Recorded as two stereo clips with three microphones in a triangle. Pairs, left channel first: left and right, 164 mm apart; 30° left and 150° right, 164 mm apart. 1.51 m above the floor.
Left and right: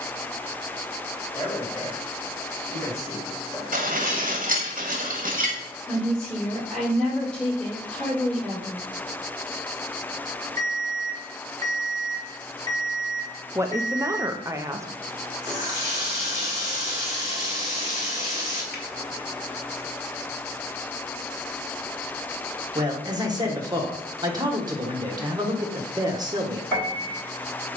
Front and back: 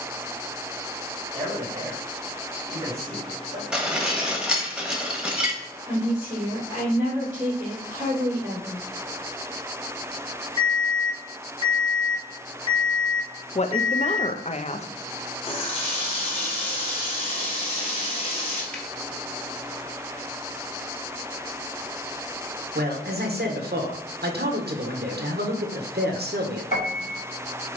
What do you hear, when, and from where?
1.3 s a man speaking: 160° left, 4.5 m
3.7 s dishes clattering: 65° right, 1.3 m
5.9 s a woman speaking: 175° left, 3.5 m
10.6 s an alarm: 155° left, 2.5 m
13.6 s a woman speaking: 20° right, 0.8 m
15.4 s a running tap: 20° right, 2.5 m
18.7 s a finger snap: 115° left, 1.6 m
22.8 s a man speaking: 160° right, 1.4 m
26.7 s a piano: 165° left, 4.5 m